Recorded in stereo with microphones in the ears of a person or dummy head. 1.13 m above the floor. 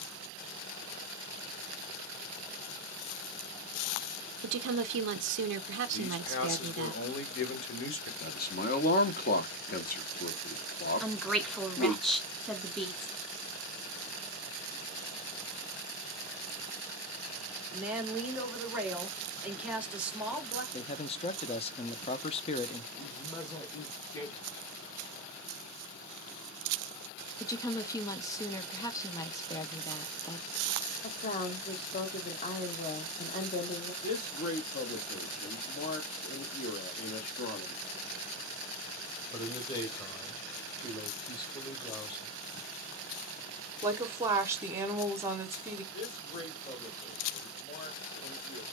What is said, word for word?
Would you come a few months sooner? Perhaps you might have spared me that. These passes were only given to newspapers. That's my alarm clock, answered Flippy-Flop. Ungrateful wretch, said the beast. The man leaned over the rail and cast a small black... They have instructed us in the proper spirit. Would you come a few months sooner? Perhaps you might have spared me that, but... A frown which spoke of an iron-will and unbending... This great publication marks an era in astronomy. But in the daytime, he lay peacefully drowsing. Like a flash, the animal was on its feet. This great publication marks an era.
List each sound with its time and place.
4.4 s a woman speaking: 60° right (ahead or behind), 0.5 m
5.9 s a man speaking: 65° left (ahead or behind), 1.3 m
8.2 s a man speaking: 45° left (ahead or behind), 0.9 m
11.0 s a woman speaking: centre (ahead or behind), 1.3 m
17.7 s a woman speaking: 5° right (ahead or behind), 1.9 m
20.7 s a man speaking: 30° left (ahead or behind), 0.6 m
22.9 s a man speaking: 15° left (ahead or behind), 0.8 m
27.4 s a woman speaking: 20° left (ahead or behind), 0.8 m
31.0 s a woman speaking: 35° left (ahead or behind), 1.0 m
34.0 s a man speaking: 55° left (ahead or behind), 1.1 m
39.3 s a man speaking: 25° left (ahead or behind), 1.9 m
43.8 s a woman speaking: 15° right (ahead or behind), 0.7 m
45.9 s a man speaking: 30° left (ahead or behind), 2 m